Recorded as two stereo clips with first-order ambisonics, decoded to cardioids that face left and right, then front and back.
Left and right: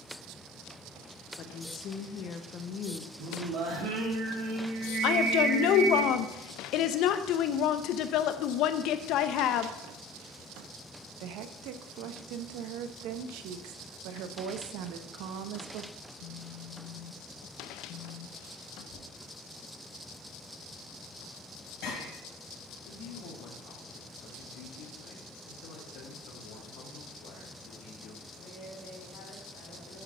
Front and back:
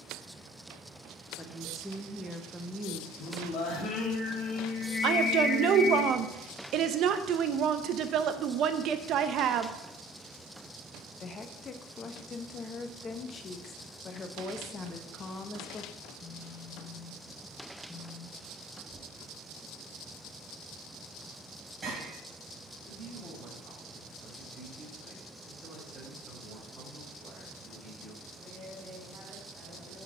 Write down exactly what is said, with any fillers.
But we soon hear from you. I have done no wrong. It is not doing wrong to develop the one gift I have. The hectic flushed into her thin cheeks, but her voice sounded calm as before.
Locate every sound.
1.4 s a woman speaking: 95° left, 0.7 m
3.2 s singing: 50° right, 1.8 m
5.0 s a woman speaking: 130° left, 0.6 m
11.2 s a woman speaking: 65° right, 0.7 m
16.0 s a phone buzzing: 75° left, 0.7 m
18.9 s knocking: 110° left, 3.5 m
22.9 s a man speaking: 105° left, 2.5 m
28.4 s a woman speaking: 120° left, 4 m